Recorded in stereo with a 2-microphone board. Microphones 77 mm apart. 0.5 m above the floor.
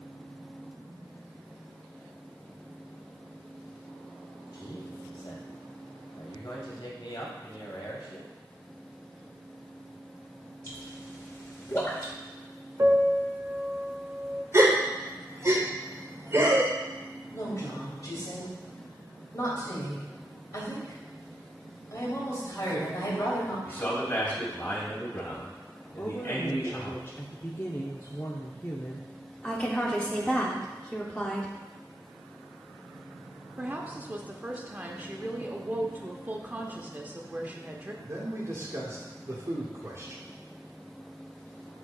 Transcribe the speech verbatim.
Jesus, he said, are you going to take me up in your airship? What? No, John, she said. Not today. I think I am almost tired and I'd rather not. He saw the basket lying on the ground, and the angry child at the beginning was one human. I can hardly say that, he replied. Perhaps this was the first time she really awoke to a full consciousness of where she had drifted. Then we discussed the food question.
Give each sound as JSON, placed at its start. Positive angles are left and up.
{"t": 4.5, "sound": "a man speaking", "side_deg": 70, "distance_m": 2.5}
{"t": 10.7, "sound": "a pop", "side_deg": 35, "distance_m": 1.9}
{"t": 12.8, "sound": "a piano", "side_deg": -35, "distance_m": 1.0}
{"t": 14.5, "sound": "a gasp", "side_deg": -35, "distance_m": 1.1}
{"t": 17.3, "sound": "a woman speaking", "side_deg": 45, "distance_m": 2.5}
{"t": 23.7, "sound": "a man speaking", "side_deg": 35, "distance_m": 3.0}
{"t": 26.0, "sound": "a woman speaking", "side_deg": 30, "distance_m": 0.8}
{"t": 29.4, "sound": "a woman speaking", "side_deg": 15, "distance_m": 1.2}
{"t": 33.6, "sound": "a woman speaking", "side_deg": -20, "distance_m": 0.9}
{"t": 38.0, "sound": "a man speaking", "side_deg": -35, "distance_m": 1.5}